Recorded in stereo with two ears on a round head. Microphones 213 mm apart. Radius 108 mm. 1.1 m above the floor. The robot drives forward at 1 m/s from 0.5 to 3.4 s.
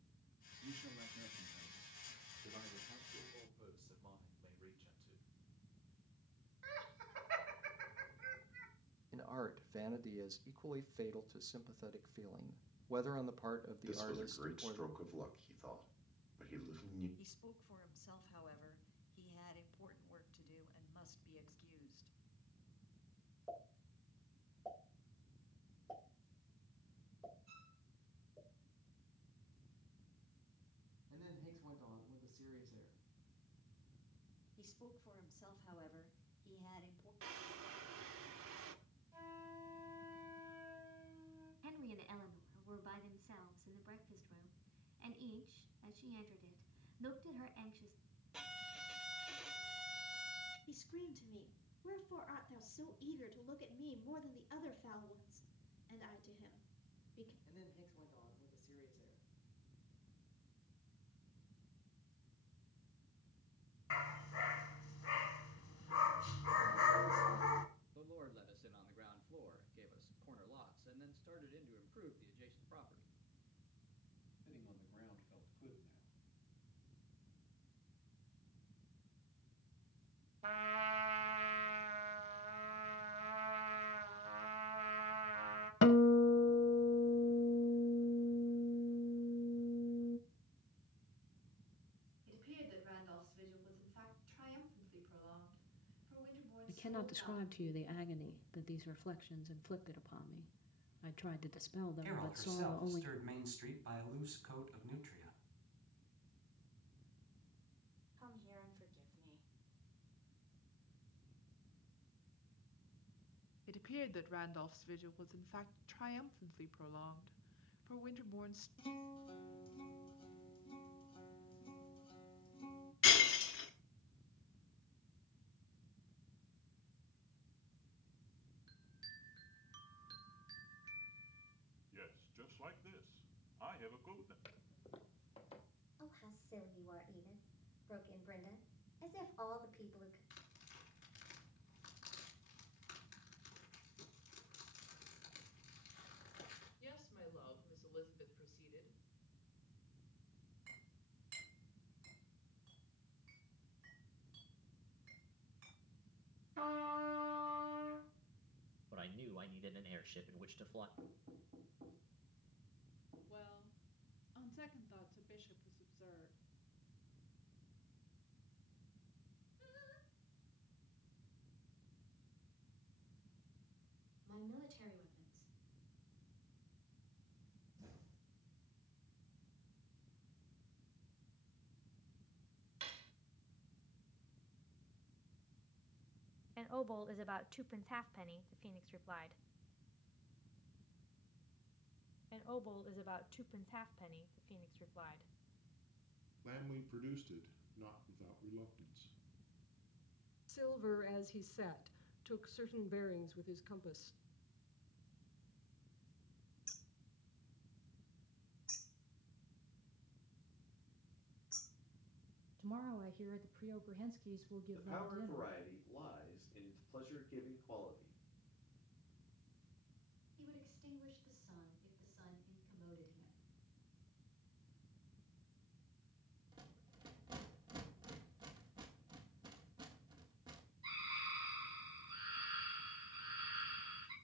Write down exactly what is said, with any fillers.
You shall let her contain it, that either counsel or posts of mine may reach unto. In art, vanity is equally fatal to sympathetic feeling, whether on the part of the this artist or... This was a great stroke of luck, he thought, but he little knew... He spoke for himself, however. He had important work to do and must be excused. And then Higgs went on with a serious air. He spoke for himself, however. He had important... Henry and Eleanor were by themselves in the breakfast room, and each, as she entered it, looked at her anxious... He screamed to me, "Wherefore art thou so eager to look at me more than the other foul ones?" And I to him, Beca And then Higgs went on with a serious air. The Lord let us in on the ground floor, gave us corner lots, and then started in to improve the adjacent property. Sitting on the ground felt good now. It appeared that Randolph's vigil was in fact triumphantly prolonged, for Winterbourne... I cannot describe to you the agony that these reflections inflicted upon me. I tried to dispel them, Carol but saw only... stirred Main Street by a loose coat of nutria. Come here and forgive me. It appeared that Randolph's vigil was in fact triumphantly prolonged, for Winterbourne's... Yes, just like this. I have a coat now. Oh, how silly you are, Edith, broke in Brenda, as if all the people who could... Yes, my love, Miss Elizabeth proceeded. But I knew I needed an airship in which to fly. Well, on second thoughts, a bishop is absurd. My military weapons. An obol is about twopence halfpenny, the phoenix replied. An obol is about twopence halfpenny, the phoenix replied. Lamley produced it, not without reluctance. Silver, as he sat, took certain bearings with his compass. Tomorrow, I hear, the Preobrazhenskys will give them dinner. The power of variety lies in its pleasure-giving quality. He would extinguish the sun if the sun incommoded him.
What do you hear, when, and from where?
0.6 s a man speaking: 70° right (ahead or behind), 1.8 m; by 5.2 s 25° right (ahead or behind), 3.5 m
6.6 s laughter: 60° right (ahead or behind), 1.6 m
9.1 s a man speaking: 15° right (ahead or behind), 0.8 m
13.9 s a man speaking: 5° right (ahead or behind), 3 m
17.2 s a woman speaking: 65° left (ahead or behind), 1.4 m
23.5 s a pop: centre (ahead or behind), 4 m
27.5 s a violin: 45° right (ahead or behind), 6 m
31.1 s a man speaking: 85° right, 8.5 m
34.6 s a woman speaking: 20° left (ahead or behind), 2 m
37.2 s a drawer: 65° right (ahead or behind), 0.9 m
39.1 s a flute: 15° right (ahead or behind), 2.5 m
41.6 s a woman speaking: 75° right (ahead or behind), 1.8 m
48.3 s a violin: centre (ahead or behind), 1.1 m
50.7 s a woman speaking: 45° left (ahead or behind), 2.5 m
57.5 s a man speaking: 35° left (ahead or behind), 5.5 m
63.9 s a dog barking: 60° left (ahead or behind), 1.6 m
68.0 s a man speaking: 45° right (ahead or behind), 1.5 m
74.5 s a man speaking: 45° left (ahead or behind), 6.5 m
80.4 s a trumpet: 30° right (ahead or behind), 1.3 m
85.8 s a guitar: 50° left (ahead or behind), 0.8 m
92.3 s a woman speaking: 75° right (ahead or behind), 9.5 m
96.7 s a woman speaking: 35° left (ahead or behind), 0.7 m
102.0 s a man speaking: 75° right (ahead or behind), 4.5 m
108.2 s a woman speaking: 20° right (ahead or behind), 3.5 m
113.7 s a woman speaking: 60° left (ahead or behind), 0.7 m
118.8 s a guitar: 25° left (ahead or behind), 1.1 m
123.0 s breaking glass: 60° left (ahead or behind), 1.3 m
128.7 s a chime: 15° right (ahead or behind), 1.2 m
131.9 s a man speaking: 10° right (ahead or behind), 1.8 m
134.4 s a toilet flushing: 25° left (ahead or behind), 1.2 m
136.0 s a woman speaking: 15° left (ahead or behind), 3.5 m
140.3 s tearing paper: 55° left (ahead or behind), 2.5 m
146.8 s a woman speaking: 65° left (ahead or behind), 4.5 m
150.7 s a clink: 70° right (ahead or behind), 9.5 m
156.6 s a trumpet: 40° right (ahead or behind), 5.5 m
158.9 s a man speaking: 40° right (ahead or behind), 0.7 m
161.0 s knocking: 40° right (ahead or behind), 5.5 m
163.3 s a woman speaking: 55° left (ahead or behind), 2.5 m
169.6 s singing: 50° left (ahead or behind), 3.5 m
174.2 s a woman speaking: 60° right (ahead or behind), 5.5 m
177.8 s an explosion: 20° right (ahead or behind), 5 m
182.8 s cutlery clinking: 25° right (ahead or behind), 0.6 m
186.6 s a woman speaking: 5° right (ahead or behind), 0.6 m
192.3 s a woman speaking: 25° left (ahead or behind), 0.6 m
196.4 s a man speaking: 80° right, 2 m
200.5 s a woman speaking: 60° left (ahead or behind), 0.9 m
206.7 s hammering: 5° left (ahead or behind), 1.5 m
212.6 s a woman speaking: 40° right (ahead or behind), 0.8 m
214.7 s a man speaking: 35° left (ahead or behind), 3 m
220.4 s a woman speaking: 65° right (ahead or behind), 7 m
226.5 s a rattle: 20° right (ahead or behind), 1.9 m
230.8 s a scream: 20° right (ahead or behind), 4 m